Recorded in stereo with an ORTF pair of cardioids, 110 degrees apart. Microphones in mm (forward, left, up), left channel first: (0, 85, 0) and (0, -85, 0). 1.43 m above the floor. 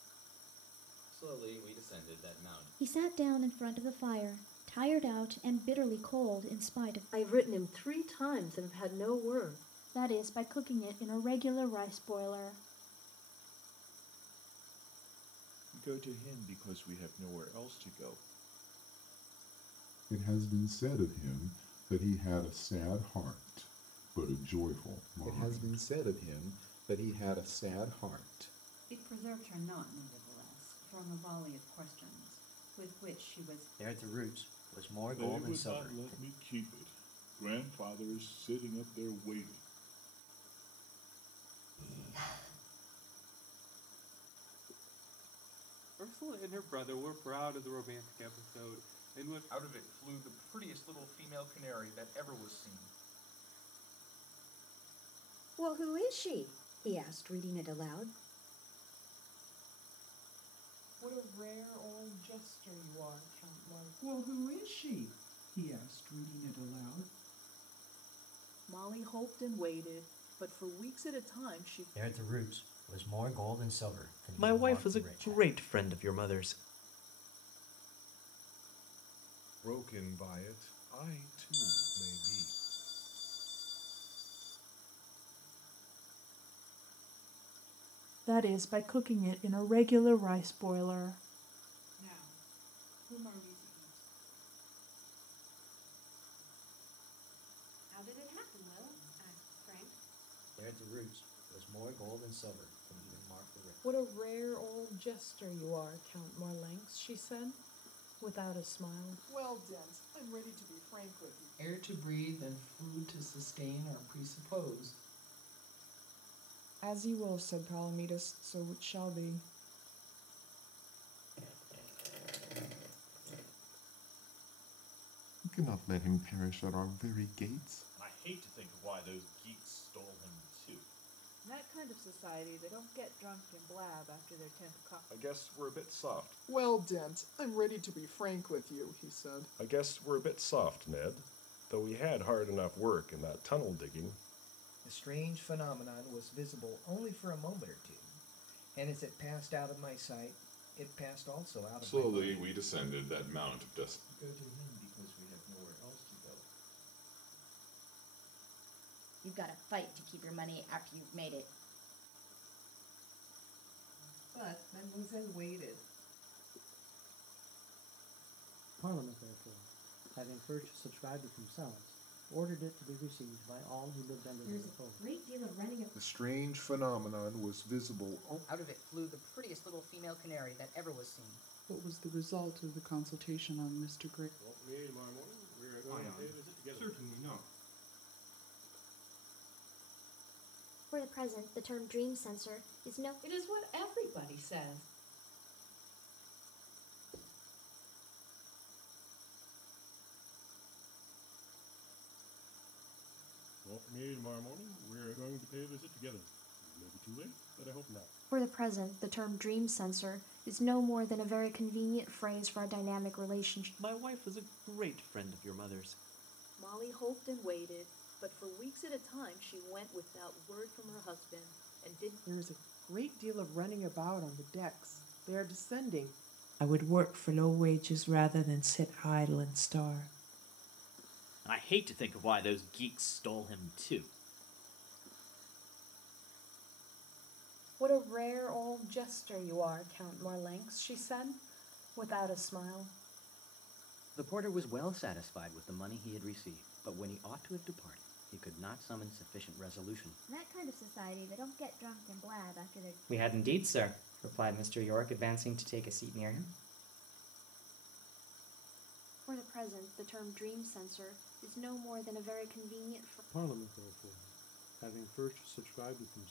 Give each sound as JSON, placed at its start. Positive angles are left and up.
{"t": 1.1, "sound": "a man speaking", "azimuth_deg": -40, "distance_m": 2.5}
{"t": 2.8, "sound": "a woman speaking", "azimuth_deg": -50, "distance_m": 0.9}
{"t": 7.1, "sound": "a woman speaking", "azimuth_deg": 5, "distance_m": 1.3}
{"t": 9.9, "sound": "a woman speaking", "azimuth_deg": 25, "distance_m": 0.7}
{"t": 15.7, "sound": "a man speaking", "azimuth_deg": -40, "distance_m": 1.0}
{"t": 20.1, "sound": "a man speaking", "azimuth_deg": 30, "distance_m": 1.1}
{"t": 25.2, "sound": "a man speaking", "azimuth_deg": -40, "distance_m": 1.3}
{"t": 28.9, "sound": "a woman speaking", "azimuth_deg": -55, "distance_m": 2.5}
{"t": 33.8, "sound": "a man speaking", "azimuth_deg": 10, "distance_m": 1.6}
{"t": 35.2, "sound": "a man speaking", "azimuth_deg": -45, "distance_m": 1.8}
{"t": 41.8, "sound": "breathing", "azimuth_deg": -70, "distance_m": 3.0}
{"t": 46.0, "sound": "a man speaking", "azimuth_deg": -20, "distance_m": 1.3}
{"t": 49.5, "sound": "a man speaking", "azimuth_deg": -10, "distance_m": 1.8}
{"t": 55.6, "sound": "a woman speaking", "azimuth_deg": 0, "distance_m": 1.6}
{"t": 61.0, "sound": "a woman speaking", "azimuth_deg": -55, "distance_m": 3.0}
{"t": 64.0, "sound": "a woman speaking", "azimuth_deg": -70, "distance_m": 4.0}
{"t": 68.7, "sound": "a woman speaking", "azimuth_deg": -15, "distance_m": 1.4}
{"t": 72.0, "sound": "a man speaking", "azimuth_deg": -15, "distance_m": 2.0}
{"t": 74.4, "sound": "a man speaking", "azimuth_deg": 60, "distance_m": 0.7}
{"t": 79.6, "sound": "a man speaking", "azimuth_deg": 55, "distance_m": 0.8}
{"t": 81.5, "sound": "a bell", "azimuth_deg": 45, "distance_m": 0.9}
{"t": 88.3, "sound": "a woman speaking", "azimuth_deg": -15, "distance_m": 0.7}
{"t": 92.0, "sound": "a woman speaking", "azimuth_deg": -50, "distance_m": 2.5}
{"t": 97.9, "sound": "a woman speaking", "azimuth_deg": -55, "distance_m": 2.5}
{"t": 100.6, "sound": "a man speaking", "azimuth_deg": -30, "distance_m": 2.0}
{"t": 103.8, "sound": "a woman speaking", "azimuth_deg": 30, "distance_m": 0.8}
{"t": 109.3, "sound": "a woman speaking", "azimuth_deg": -40, "distance_m": 2.5}
{"t": 111.6, "sound": "a woman speaking", "azimuth_deg": -65, "distance_m": 3.5}
{"t": 116.8, "sound": "a woman speaking", "azimuth_deg": -40, "distance_m": 0.9}
{"t": 121.4, "sound": "dripping", "azimuth_deg": -65, "distance_m": 3.0}
{"t": 125.4, "sound": "a man speaking", "azimuth_deg": 65, "distance_m": 0.8}
{"t": 128.0, "sound": "a man speaking", "azimuth_deg": -35, "distance_m": 2.5}
{"t": 131.4, "sound": "a woman speaking", "azimuth_deg": -25, "distance_m": 1.4}
{"t": 135.1, "sound": "a man speaking", "azimuth_deg": -10, "distance_m": 1.6}
{"t": 136.5, "sound": "a woman speaking", "azimuth_deg": 35, "distance_m": 0.7}
{"t": 139.6, "sound": "a man speaking", "azimuth_deg": 55, "distance_m": 0.7}
{"t": 144.8, "sound": "a man speaking", "azimuth_deg": 50, "distance_m": 0.8}
{"t": 151.8, "sound": "a man speaking", "azimuth_deg": -55, "distance_m": 1.8}
{"t": 154.1, "sound": "a man speaking", "azimuth_deg": -60, "distance_m": 3.0}
{"t": 159.2, "sound": "a woman speaking", "azimuth_deg": -60, "distance_m": 1.2}
{"t": 164.3, "sound": "a woman speaking", "azimuth_deg": -65, "distance_m": 3.5}
{"t": 168.8, "sound": "a man speaking", "azimuth_deg": -40, "distance_m": 0.8}
{"t": 174.4, "sound": "a woman speaking", "azimuth_deg": -60, "distance_m": 3.5}
{"t": 175.9, "sound": "a man speaking", "azimuth_deg": -20, "distance_m": 1.1}
{"t": 178.5, "sound": "a man speaking", "azimuth_deg": 20, "distance_m": 1.2}
{"t": 181.7, "sound": "a woman speaking", "azimuth_deg": -70, "distance_m": 1.1}
{"t": 184.4, "sound": "a man speaking", "azimuth_deg": -60, "distance_m": 1.6}
{"t": 185.9, "sound": "a man speaking", "azimuth_deg": -60, "distance_m": 3.0}
{"t": 190.9, "sound": "a woman speaking", "azimuth_deg": 30, "distance_m": 0.8}
{"t": 193.2, "sound": "a woman speaking", "azimuth_deg": -40, "distance_m": 2.5}
{"t": 197.1, "sound": "writing", "azimuth_deg": -60, "distance_m": 3.0}
{"t": 203.6, "sound": "a man speaking", "azimuth_deg": 25, "distance_m": 1.3}
{"t": 208.3, "sound": "a woman speaking", "azimuth_deg": -15, "distance_m": 0.8}
{"t": 213.8, "sound": "a man speaking", "azimuth_deg": -40, "distance_m": 0.9}
{"t": 216.6, "sound": "a woman speaking", "azimuth_deg": 10, "distance_m": 1.2}
{"t": 222.3, "sound": "a woman speaking", "azimuth_deg": -35, "distance_m": 0.8}
{"t": 226.6, "sound": "a woman speaking", "azimuth_deg": -55, "distance_m": 0.7}
{"t": 231.4, "sound": "a man speaking", "azimuth_deg": 50, "distance_m": 0.6}
{"t": 237.8, "sound": "a woman speaking", "azimuth_deg": -15, "distance_m": 1.5}
{"t": 244.2, "sound": "a man speaking", "azimuth_deg": 5, "distance_m": 0.9}
{"t": 250.3, "sound": "a woman speaking", "azimuth_deg": -20, "distance_m": 1.0}
{"t": 253.1, "sound": "a man speaking", "azimuth_deg": -50, "distance_m": 1.2}
{"t": 259.3, "sound": "a woman speaking", "azimuth_deg": -10, "distance_m": 1.2}
{"t": 263.3, "sound": "a man speaking", "azimuth_deg": 60, "distance_m": 0.6}